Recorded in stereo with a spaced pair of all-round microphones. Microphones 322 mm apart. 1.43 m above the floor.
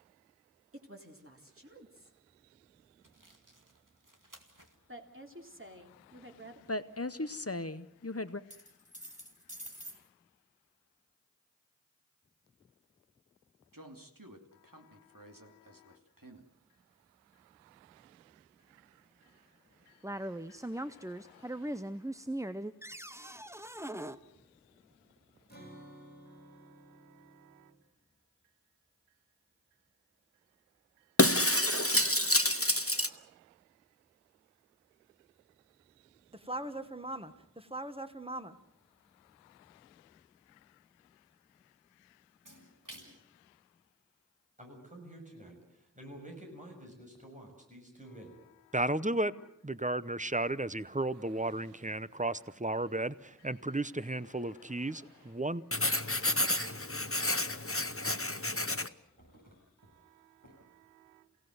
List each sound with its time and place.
0.7 s a woman speaking: 45° right (ahead or behind), 3 m
3.0 s sawing: 75° right (ahead or behind), 2.5 m
4.9 s a woman speaking: 40° right (ahead or behind), 3 m
6.7 s a woman speaking: 45° left (ahead or behind), 0.7 m
8.5 s a dropped coin: 20° right (ahead or behind), 4 m
13.7 s a man speaking: 90° right, 3 m
20.0 s a woman speaking: 10° right (ahead or behind), 0.6 m
22.8 s a cupboard door: 10° right (ahead or behind), 0.8 m
25.5 s a guitar: 30° left (ahead or behind), 6.5 m
31.2 s breaking glass: 45° left (ahead or behind), 0.8 m
36.3 s a woman speaking: 15° right (ahead or behind), 1.5 m
42.5 s a splash: 75° right (ahead or behind), 7 m
44.6 s a man speaking: 25° right (ahead or behind), 6.5 m
48.7 s a man speaking: 25° right (ahead or behind), 0.6 m
55.7 s writing: 45° left (ahead or behind), 0.8 m
59.2 s a thud: 70° right (ahead or behind), 7.5 m